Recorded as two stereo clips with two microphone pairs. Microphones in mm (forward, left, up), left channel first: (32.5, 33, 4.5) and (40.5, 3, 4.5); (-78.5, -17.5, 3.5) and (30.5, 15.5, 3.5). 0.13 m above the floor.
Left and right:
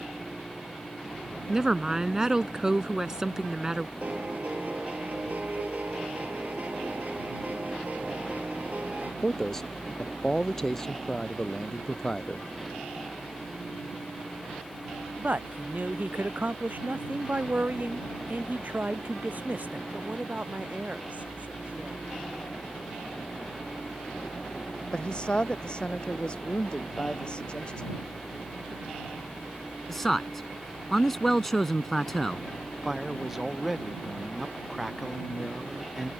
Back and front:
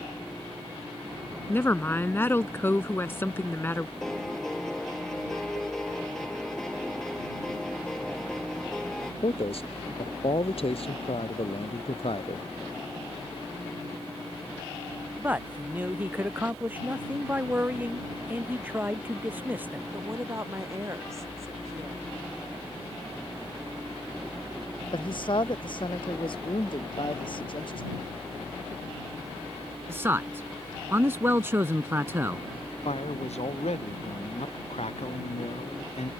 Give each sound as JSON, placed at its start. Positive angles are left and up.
{"t": 1.5, "sound": "a woman speaking", "azimuth_deg": -120}
{"t": 4.0, "sound": "a piano", "azimuth_deg": -80}
{"t": 9.2, "sound": "a man speaking", "azimuth_deg": 180}
{"t": 15.2, "sound": "a man speaking", "azimuth_deg": -55}
{"t": 19.9, "sound": "a woman speaking", "azimuth_deg": -45}
{"t": 24.9, "sound": "a woman speaking", "azimuth_deg": 160}
{"t": 29.9, "sound": "a man speaking", "azimuth_deg": 40}
{"t": 32.8, "sound": "a man speaking", "azimuth_deg": -160}